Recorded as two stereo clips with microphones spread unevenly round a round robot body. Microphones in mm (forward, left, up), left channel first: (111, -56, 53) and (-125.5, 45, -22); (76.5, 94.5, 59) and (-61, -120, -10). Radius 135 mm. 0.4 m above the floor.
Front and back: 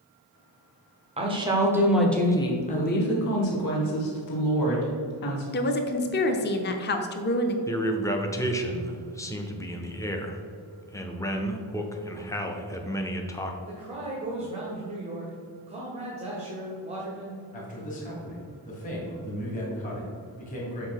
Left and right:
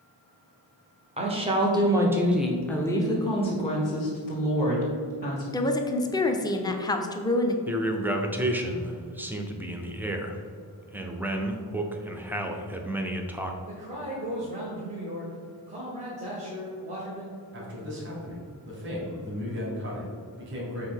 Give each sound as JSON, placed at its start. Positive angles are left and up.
{"t": 1.2, "sound": "a woman speaking", "azimuth_deg": -165, "distance_m": 1.7}
{"t": 5.5, "sound": "a woman speaking", "azimuth_deg": -35, "distance_m": 0.8}
{"t": 7.7, "sound": "a man speaking", "azimuth_deg": -125, "distance_m": 0.8}
{"t": 13.7, "sound": "a man speaking", "azimuth_deg": -160, "distance_m": 1.8}
{"t": 17.5, "sound": "a man speaking", "azimuth_deg": -90, "distance_m": 3.0}